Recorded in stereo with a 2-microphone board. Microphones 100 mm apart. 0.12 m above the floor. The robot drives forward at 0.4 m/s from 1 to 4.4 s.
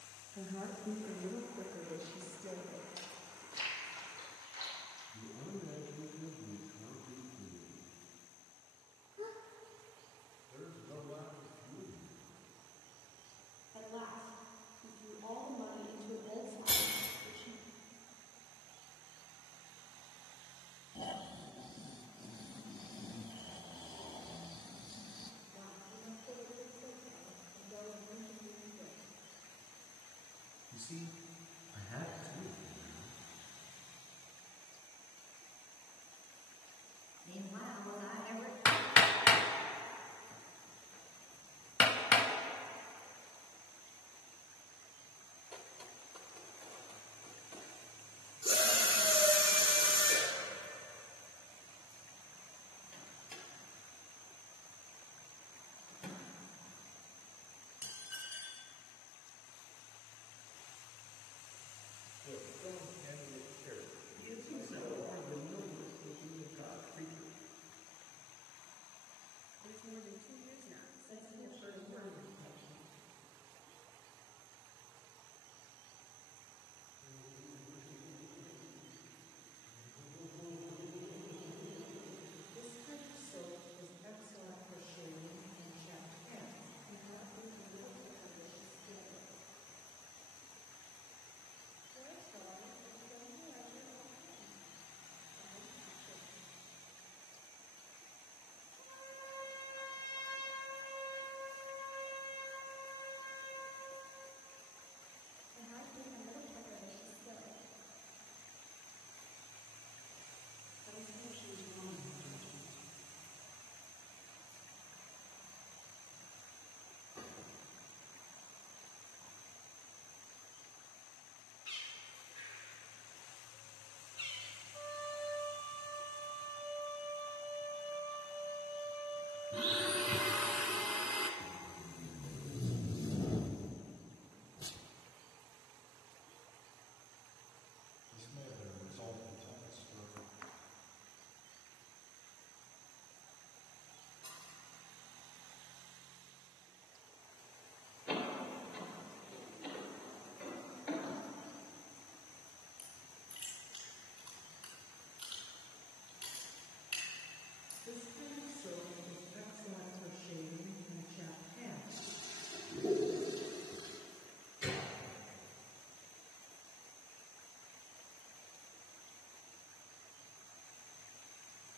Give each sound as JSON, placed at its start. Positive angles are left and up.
{"t": 0.3, "sound": "a woman speaking", "side_deg": -35, "distance_m": 1.4}
{"t": 3.0, "sound": "chewing", "side_deg": -45, "distance_m": 1.6}
{"t": 5.1, "sound": "a man speaking", "side_deg": -10, "distance_m": 1.8}
{"t": 9.2, "sound": "a gasp", "side_deg": -75, "distance_m": 1.2}
{"t": 10.5, "sound": "a man speaking", "side_deg": -15, "distance_m": 1.9}
{"t": 13.7, "sound": "a woman speaking", "side_deg": -50, "distance_m": 2.0}
{"t": 16.7, "sound": "breaking glass", "side_deg": -5, "distance_m": 1.4}
{"t": 20.9, "sound": "snoring", "side_deg": 45, "distance_m": 0.6}
{"t": 25.4, "sound": "a woman speaking", "side_deg": -20, "distance_m": 1.9}
{"t": 30.7, "sound": "a man speaking", "side_deg": -20, "distance_m": 1.4}
{"t": 37.2, "sound": "a woman speaking", "side_deg": 10, "distance_m": 1.8}
{"t": 38.6, "sound": "hammering", "side_deg": 20, "distance_m": 0.7}
{"t": 45.5, "sound": "footsteps", "side_deg": -5, "distance_m": 1.1}
{"t": 48.4, "sound": "a drill", "side_deg": -60, "distance_m": 3.0}
{"t": 52.9, "sound": "a microwave", "side_deg": -5, "distance_m": 1.6}
{"t": 57.8, "sound": "dishes clattering", "side_deg": -20, "distance_m": 0.8}
{"t": 62.2, "sound": "a man speaking", "side_deg": -25, "distance_m": 1.8}
{"t": 64.2, "sound": "a man speaking", "side_deg": -20, "distance_m": 1.6}
{"t": 69.6, "sound": "a woman speaking", "side_deg": -25, "distance_m": 1.3}
{"t": 71.1, "sound": "a woman speaking", "side_deg": -30, "distance_m": 1.8}
{"t": 77.0, "sound": "laughter", "side_deg": -30, "distance_m": 2.0}
{"t": 82.5, "sound": "a woman speaking", "side_deg": -15, "distance_m": 2.5}
{"t": 86.8, "sound": "a woman speaking", "side_deg": -30, "distance_m": 1.9}
{"t": 91.9, "sound": "a woman speaking", "side_deg": -20, "distance_m": 2.0}
{"t": 98.8, "sound": "a trumpet", "side_deg": 35, "distance_m": 1.0}
{"t": 105.5, "sound": "a woman speaking", "side_deg": 0, "distance_m": 1.0}
{"t": 110.9, "sound": "a woman speaking", "side_deg": 10, "distance_m": 1.6}
{"t": 117.2, "sound": "a squeak", "side_deg": -25, "distance_m": 1.5}
{"t": 121.7, "sound": "a bird", "side_deg": -30, "distance_m": 2.0}
{"t": 124.7, "sound": "a trumpet", "side_deg": -20, "distance_m": 2.0}
{"t": 129.5, "sound": "a blender", "side_deg": 0, "distance_m": 0.9}
{"t": 131.4, "sound": "tape being pulled", "side_deg": 35, "distance_m": 0.5}
{"t": 138.1, "sound": "a man speaking", "side_deg": 5, "distance_m": 2.0}
{"t": 140.2, "sound": "a crack", "side_deg": -10, "distance_m": 0.8}
{"t": 144.2, "sound": "dishes clattering", "side_deg": -50, "distance_m": 1.5}
{"t": 148.1, "sound": "a door slam", "side_deg": -5, "distance_m": 1.5}
{"t": 152.8, "sound": "crushing", "side_deg": -60, "distance_m": 3.0}
{"t": 157.8, "sound": "a woman speaking", "side_deg": 15, "distance_m": 1.8}
{"t": 161.9, "sound": "a toilet flushing", "side_deg": -45, "distance_m": 1.3}
{"t": 164.6, "sound": "a gunshot", "side_deg": 15, "distance_m": 1.9}